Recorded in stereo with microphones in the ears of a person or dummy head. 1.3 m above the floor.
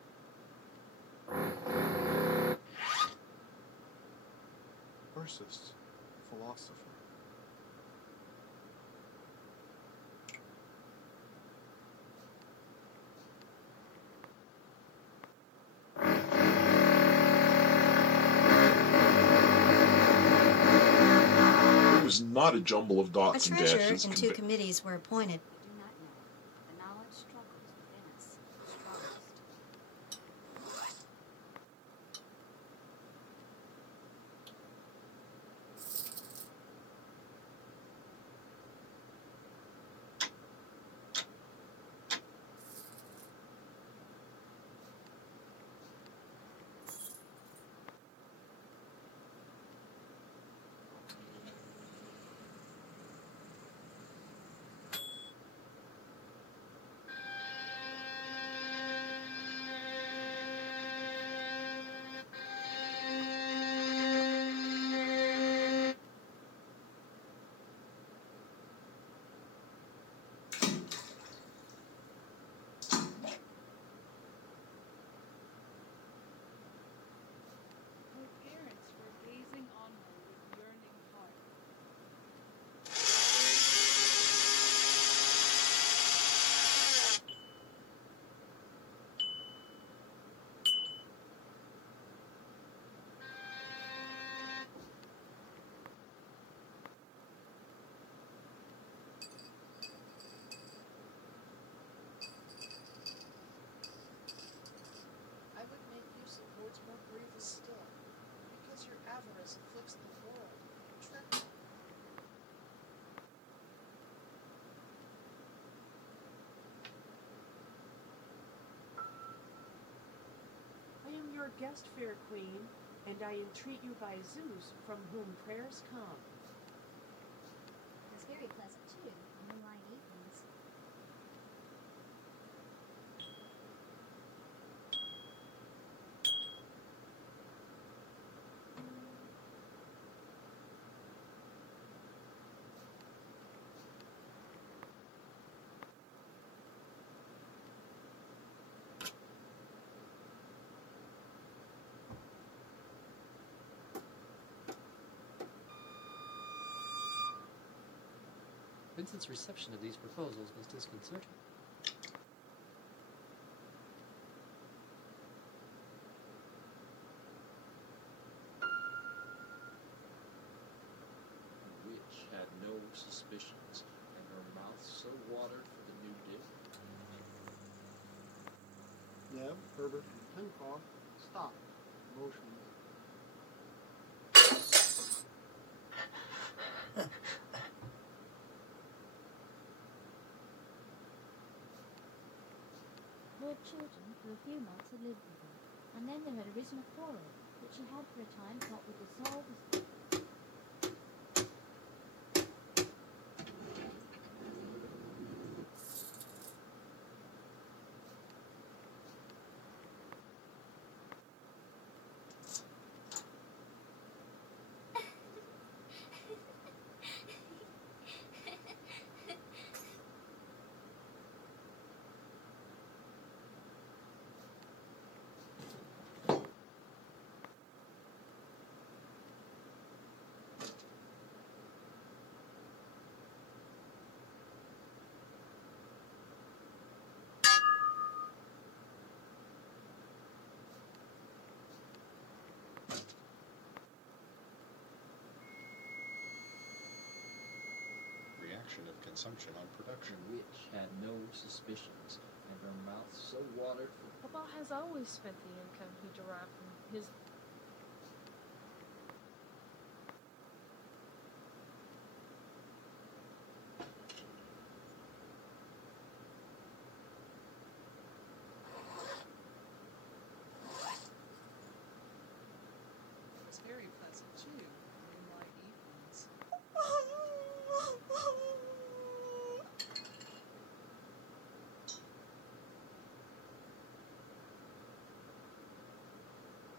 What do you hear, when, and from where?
1.3 s a drill: 15° right (ahead or behind), 0.6 m
2.6 s a zipper: 35° left (ahead or behind), 0.8 m
5.2 s a man speaking: 30° left (ahead or behind), 0.5 m
10.3 s a finger snap: 30° left (ahead or behind), 0.6 m
16.0 s a drill: 60° left (ahead or behind), 0.7 m
21.9 s a man speaking: 5° left (ahead or behind), 1.1 m
23.3 s a woman speaking: 60° left (ahead or behind), 0.7 m
25.5 s a woman speaking: 65° left (ahead or behind), 0.9 m
28.4 s a zipper: 60° right (ahead or behind), 1.5 m
30.1 s a bell: 55° right (ahead or behind), 1.6 m
35.8 s a dropped coin: 50° right (ahead or behind), 1.0 m
40.2 s ticking: 60° right (ahead or behind), 1.0 m
42.6 s a dropped coin: 55° right (ahead or behind), 1.3 m
46.8 s keys jangling: 65° right (ahead or behind), 1.8 m
50.9 s a microwave: 5° left (ahead or behind), 1.0 m
57.1 s a violin: 5° left (ahead or behind), 0.7 m
62.3 s a violin: 55° left (ahead or behind), 0.6 m
70.5 s a splash: 60° left (ahead or behind), 0.8 m
78.1 s a woman speaking: 35° left (ahead or behind), 0.9 m
82.8 s a blender: 85° left, 0.7 m
87.3 s a bell: 30° right (ahead or behind), 0.9 m
93.2 s a violin: 15° left (ahead or behind), 1.5 m
94.8 s a thud: 60° right (ahead or behind), 1.1 m
99.2 s a dropped coin: 60° right (ahead or behind), 2 m
105.5 s a woman speaking: 60° right (ahead or behind), 2 m
111.3 s a snare drum: 30° right (ahead or behind), 0.8 m
116.8 s a cupboard door: 65° right (ahead or behind), 0.8 m
119.0 s a piano: 50° right (ahead or behind), 0.8 m
121.0 s a woman speaking: 15° right (ahead or behind), 1.1 m
128.0 s a woman speaking: 55° right (ahead or behind), 1.2 m
133.2 s a bell: 50° right (ahead or behind), 0.9 m
138.8 s a snare drum: 5° left (ahead or behind), 0.5 m
149.0 s writing: 70° right (ahead or behind), 2 m
152.1 s a thud: 65° right (ahead or behind), 2 m
153.9 s hammering: 75° right (ahead or behind), 1.8 m
155.7 s a violin: 25° right (ahead or behind), 0.8 m
159.0 s a man speaking: 5° right (ahead or behind), 0.7 m
161.8 s dripping: 55° left (ahead or behind), 0.5 m
168.6 s a piano: 65° right (ahead or behind), 1.5 m
171.6 s a man speaking: 80° right, 1.1 m
176.5 s a microwave: 55° right (ahead or behind), 1.1 m
179.3 s a man speaking: centre (ahead or behind), 0.9 m
184.3 s breaking glass: 65° right (ahead or behind), 1.7 m
185.9 s breathing: 30° right (ahead or behind), 1.6 m
187.8 s a thud: 65° right (ahead or behind), 2.0 m
193.4 s a woman speaking: 5° right (ahead or behind), 0.6 m
198.6 s knocking: 75° right (ahead or behind), 1.7 m
203.4 s a sliding door: 70° right (ahead or behind), 2.5 m
205.8 s a dropped coin: 60° right (ahead or behind), 1.7 m
212.3 s a cupboard door: 75° left (ahead or behind), 0.6 m
214.9 s a giggle: 5° left (ahead or behind), 1.2 m
219.7 s keys jangling: 80° right, 1.4 m
225.6 s a doorbell: centre (ahead or behind), 0.5 m
230.6 s a crack: 85° right, 1.3 m
237.4 s dishes clattering: 60° left (ahead or behind), 0.7 m
242.9 s a crack: 85° right, 1.6 m
245.4 s a flute: 30° right (ahead or behind), 0.8 m
248.4 s a man speaking: 35° right (ahead or behind), 1.0 m
250.1 s a man speaking: 55° right (ahead or behind), 1.1 m
254.2 s a woman speaking: centre (ahead or behind), 0.6 m
263.8 s a drawer: 50° right (ahead or behind), 2 m
268.4 s a zipper: 30° left (ahead or behind), 1.3 m
273.3 s a woman speaking: 65° right (ahead or behind), 0.9 m
276.5 s crying: 65° right (ahead or behind), 2 m
279.8 s dishes clattering: 50° right (ahead or behind), 1.4 m
281.9 s a cowbell: 75° right (ahead or behind), 2 m